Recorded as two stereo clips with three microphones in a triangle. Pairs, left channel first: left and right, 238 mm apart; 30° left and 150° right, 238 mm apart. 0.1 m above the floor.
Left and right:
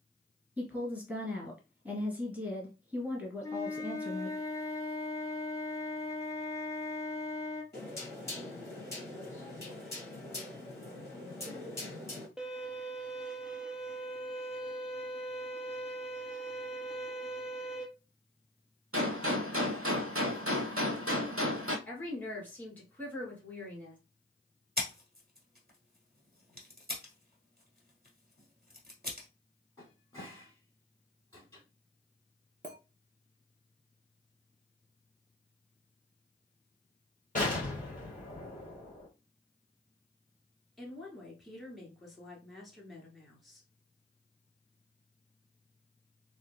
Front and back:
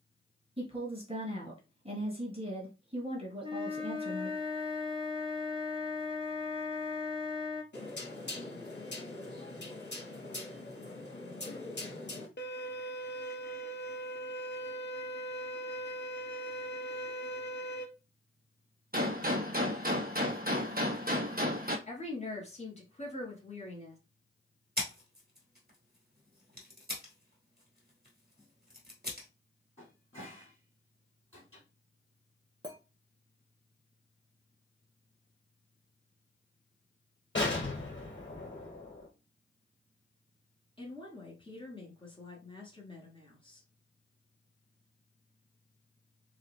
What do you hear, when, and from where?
0.6 s a woman speaking: 165° right, 1.4 m
3.4 s a flute: 160° left, 0.8 m
7.7 s knocking: 15° left, 2.5 m
12.4 s a violin: 5° right, 0.5 m
18.9 s a gunshot: 100° right, 0.8 m
21.9 s a woman speaking: 15° left, 1.6 m
24.8 s scissors: 120° right, 1.7 m
29.8 s a cupboard door: 20° left, 2.5 m
32.6 s a clink: 90° right, 1.0 m
37.4 s an explosion: 45° left, 2.5 m
40.8 s a woman speaking: straight ahead, 1.2 m